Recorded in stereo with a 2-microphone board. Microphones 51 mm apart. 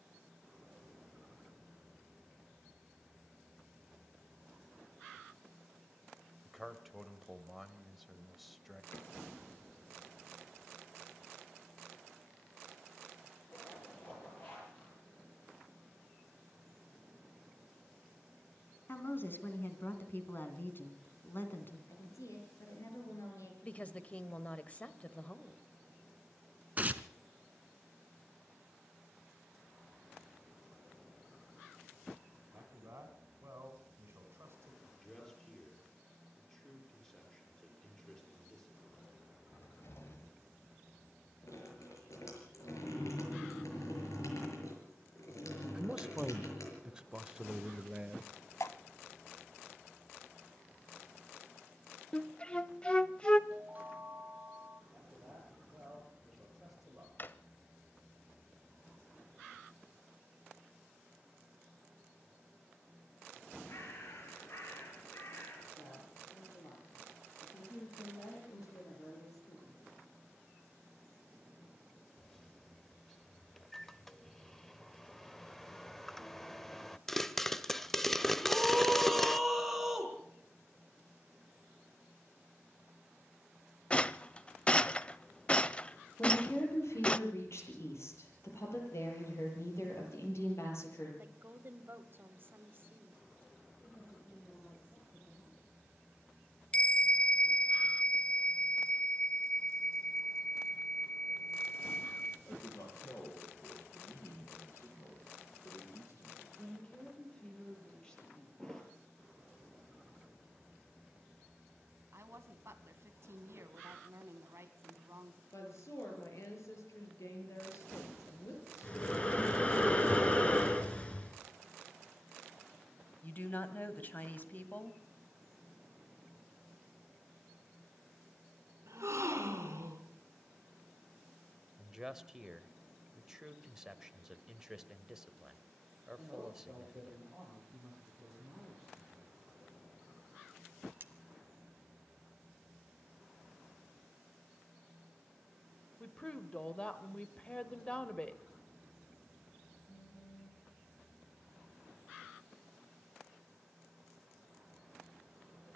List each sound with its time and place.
6.5 s a man speaking: centre (ahead or behind), 1.6 m
8.9 s a cupboard door: 45° left (ahead or behind), 3 m
13.5 s a zipper: 35° left (ahead or behind), 10 m
18.9 s a woman speaking: 40° left (ahead or behind), 3 m
21.9 s a woman speaking: 70° left (ahead or behind), 6 m
23.6 s a woman speaking: 30° left (ahead or behind), 1.3 m
26.8 s tearing paper: 35° right (ahead or behind), 0.9 m
32.5 s a man speaking: 55° right (ahead or behind), 3 m
34.8 s a man speaking: 15° left (ahead or behind), 8 m
39.5 s a cupboard door: 55° left (ahead or behind), 1.7 m
41.4 s dripping: 80° left, 6.5 m
45.7 s a man speaking: 20° right (ahead or behind), 0.9 m
48.6 s dripping: 65° left (ahead or behind), 0.9 m
52.1 s a flute: 20° left (ahead or behind), 0.6 m
53.5 s a chime: 35° right (ahead or behind), 1.6 m
54.9 s a man speaking: centre (ahead or behind), 10 m
57.2 s a drawer: 40° left (ahead or behind), 0.8 m
63.7 s a bird: 55° left (ahead or behind), 6 m
65.8 s a woman speaking: 85° left, 8.5 m
72.2 s a microwave: 5° left (ahead or behind), 0.7 m
77.1 s a pop: 5° left (ahead or behind), 0.8 m
78.4 s a scream: 5° right (ahead or behind), 4.5 m
83.9 s a rattle: 20° left (ahead or behind), 0.5 m
86.2 s a woman speaking: 60° left (ahead or behind), 8.5 m
91.2 s a woman speaking: 45° right (ahead or behind), 1.6 m
93.8 s a woman speaking: 30° left (ahead or behind), 8 m
96.7 s a bell: 25° left (ahead or behind), 0.8 m
102.5 s a man speaking: 80° left, 8.5 m
106.6 s a woman speaking: 15° left (ahead or behind), 8 m
108.6 s a thud: 15° left (ahead or behind), 3.5 m
112.1 s a woman speaking: 55° right (ahead or behind), 2.0 m
115.5 s a woman speaking: 65° left (ahead or behind), 6 m
118.8 s breathing: 25° left (ahead or behind), 1.6 m
123.2 s a woman speaking: 35° left (ahead or behind), 2 m
128.9 s a gasp: 60° right (ahead or behind), 2.5 m
131.8 s a man speaking: 10° right (ahead or behind), 1.2 m
136.2 s a man speaking: centre (ahead or behind), 9 m
141.0 s cutlery clinking: 40° right (ahead or behind), 1.4 m
146.0 s a woman speaking: 20° left (ahead or behind), 1.4 m
149.9 s a phone buzzing: 70° left (ahead or behind), 4 m